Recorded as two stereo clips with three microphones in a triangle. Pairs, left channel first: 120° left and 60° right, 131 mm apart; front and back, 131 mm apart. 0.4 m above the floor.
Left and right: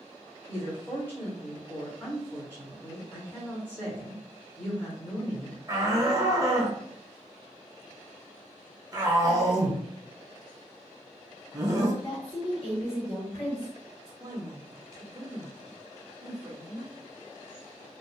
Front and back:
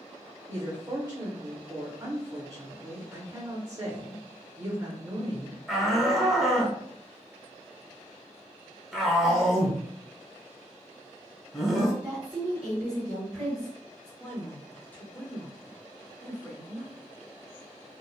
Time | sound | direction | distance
0.5 | a woman speaking | 175° left | 0.9 m
5.7 | a shout | 90° right | 0.8 m
12.0 | a woman speaking | 105° left | 1.9 m
14.2 | a woman speaking | 60° right | 0.8 m